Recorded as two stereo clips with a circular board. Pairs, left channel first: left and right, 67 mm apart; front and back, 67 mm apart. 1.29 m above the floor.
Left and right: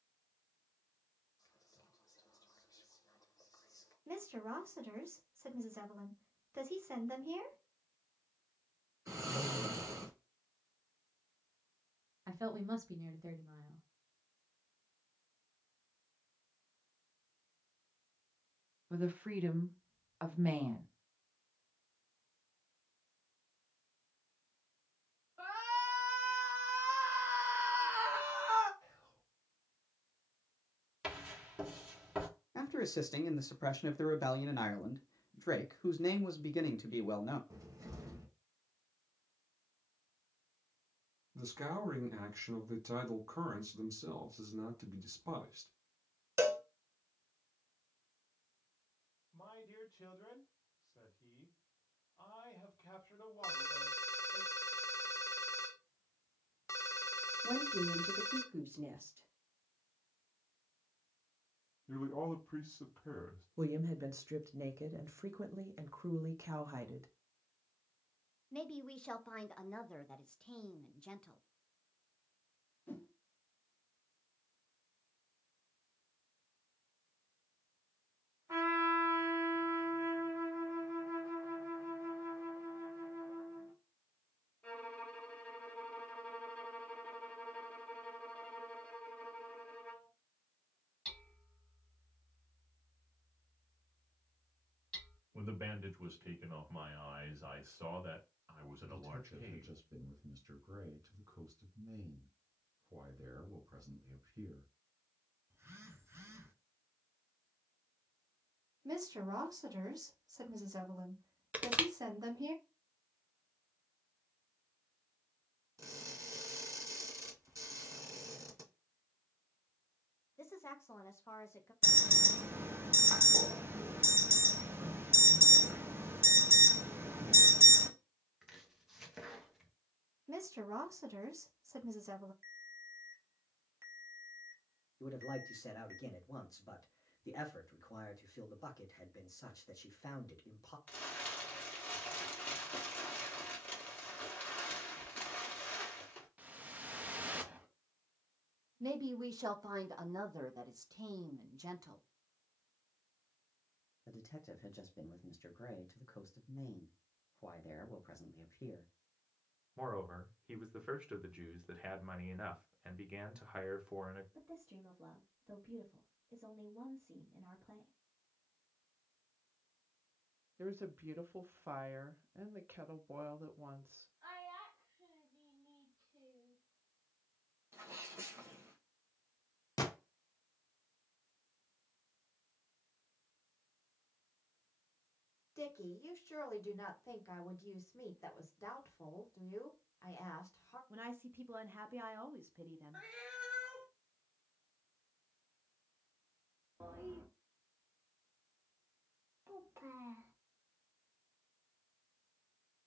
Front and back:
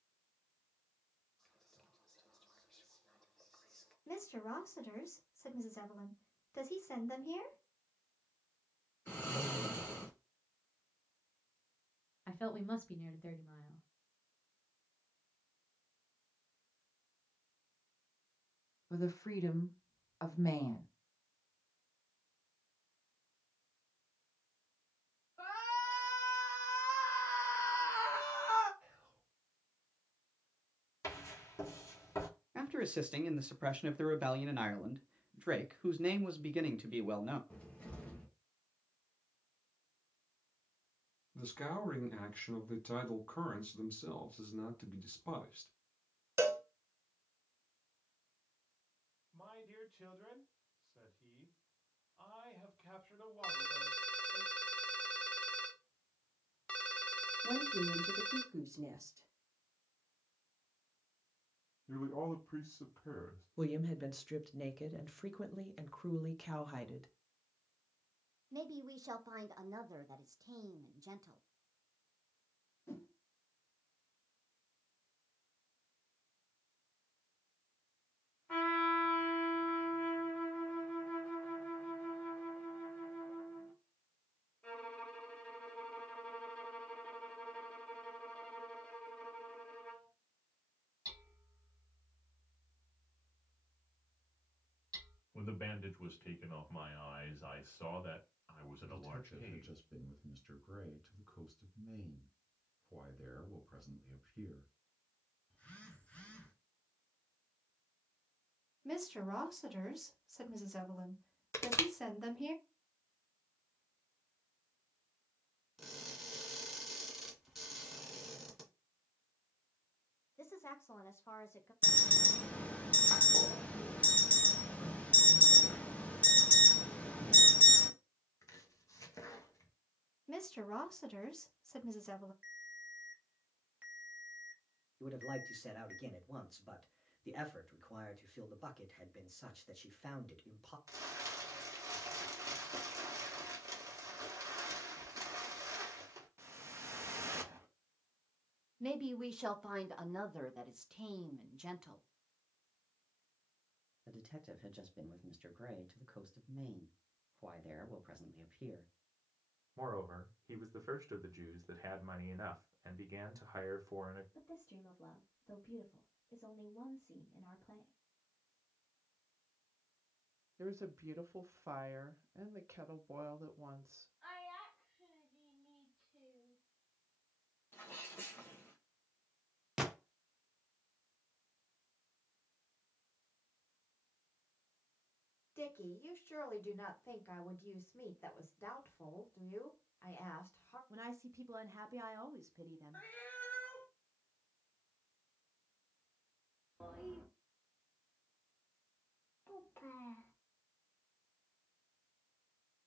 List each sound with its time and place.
1.4 s whispering: 85° left, 0.5 m
4.1 s a woman speaking: 40° right, 0.9 m
9.1 s snoring: 60° right, 1.8 m
12.3 s a woman speaking: 65° right, 1.0 m
18.9 s a woman speaking: 25° right, 0.7 m
25.4 s a shout: 35° right, 2.0 m
28.8 s whispering: 110° left, 1.3 m
31.0 s writing: 15° right, 1.2 m
32.5 s a man speaking: 110° left, 0.6 m
37.5 s a cupboard door: 70° right, 0.9 m
41.4 s a man speaking: 65° right, 0.9 m
46.4 s a cowbell: 135° right, 0.6 m
49.3 s a man speaking: 95° left, 1.4 m
53.4 s a ringtone: 65° left, 0.5 m
57.4 s a woman speaking: 145° right, 0.8 m
61.9 s a man speaking: 35° left, 0.8 m
63.6 s a woman speaking: 90° right, 0.6 m
68.5 s a woman speaking: 165° left, 0.5 m
72.9 s a whoosh: 35° left, 0.7 m
78.5 s a trumpet: 65° right, 1.5 m
84.6 s a violin: 55° left, 0.8 m
91.0 s hammering: 165° left, 1.4 m
95.3 s a man speaking: 50° right, 1.7 m
98.8 s a man speaking: 90° right, 2 m
105.5 s a phone buzzing: 60° right, 0.8 m
108.8 s a woman speaking: 95° right, 1.0 m
111.5 s crushing: 30° right, 0.5 m
115.8 s crushing: 90° right, 1.9 m
120.4 s a woman speaking: 45° left, 0.7 m
121.8 s an alarm: 55° right, 0.5 m
128.4 s chopping: 10° right, 0.7 m
130.3 s a woman speaking: 80° right, 0.6 m
132.4 s a ringtone: 120° right, 0.8 m
135.0 s a man speaking: 85° left, 1.1 m
140.9 s crumpling: 155° left, 1.2 m
146.4 s a whoosh: 150° right, 0.5 m
148.8 s a woman speaking: 100° right, 0.6 m
154.1 s a man speaking: 110° left, 0.8 m
159.8 s a man speaking: 165° right, 0.8 m
164.3 s a woman speaking: 35° right, 1.4 m
170.6 s a woman speaking: 140° right, 0.6 m
174.2 s a child speaking: 95° right, 1.4 m
177.7 s a sneeze: 50° right, 1.2 m
179.8 s a gunshot: 100° left, 0.7 m
185.6 s a woman speaking: 50° left, 1.0 m
190.9 s a woman speaking: 145° right, 0.6 m
192.9 s a cat meowing: 25° right, 0.5 m
196.8 s a toilet flushing: 110° right, 0.9 m
199.5 s a child speaking: 50° right, 0.9 m